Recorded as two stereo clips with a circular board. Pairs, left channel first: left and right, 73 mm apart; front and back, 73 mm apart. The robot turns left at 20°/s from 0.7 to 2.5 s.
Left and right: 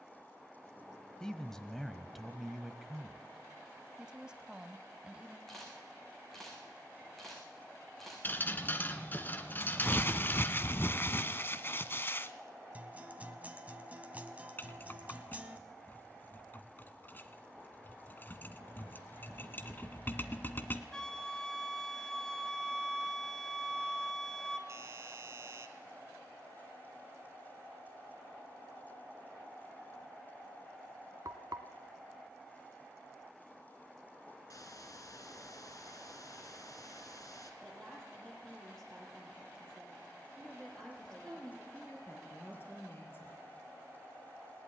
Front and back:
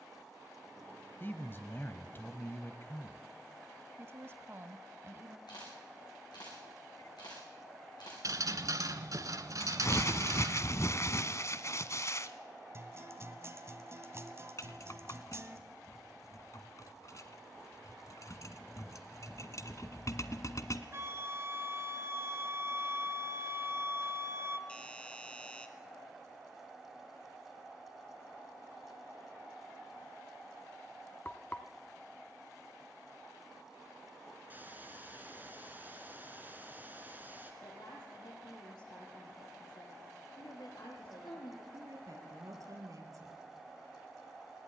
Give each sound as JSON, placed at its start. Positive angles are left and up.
{"t": 1.2, "sound": "a man speaking", "azimuth_deg": 20, "distance_m": 1.2}
{"t": 4.0, "sound": "a woman speaking", "azimuth_deg": -160, "distance_m": 1.2}
{"t": 5.5, "sound": "a camera shutter", "azimuth_deg": 5, "distance_m": 7.0}
{"t": 8.2, "sound": "dripping", "azimuth_deg": 150, "distance_m": 1.4}
{"t": 9.6, "sound": "crumpling", "azimuth_deg": 35, "distance_m": 0.9}
{"t": 12.7, "sound": "a guitar", "azimuth_deg": -150, "distance_m": 1.6}
{"t": 14.6, "sound": "a rattle", "azimuth_deg": 30, "distance_m": 1.2}
{"t": 20.9, "sound": "a flute", "azimuth_deg": 165, "distance_m": 1.6}
{"t": 24.7, "sound": "a doorbell", "azimuth_deg": -70, "distance_m": 1.9}
{"t": 31.2, "sound": "frying", "azimuth_deg": -65, "distance_m": 1.4}
{"t": 34.5, "sound": "a hiss", "azimuth_deg": 115, "distance_m": 2.5}
{"t": 37.6, "sound": "a woman speaking", "azimuth_deg": 10, "distance_m": 7.5}
{"t": 40.4, "sound": "a woman speaking", "azimuth_deg": 10, "distance_m": 4.5}
{"t": 41.7, "sound": "a woman speaking", "azimuth_deg": 145, "distance_m": 5.0}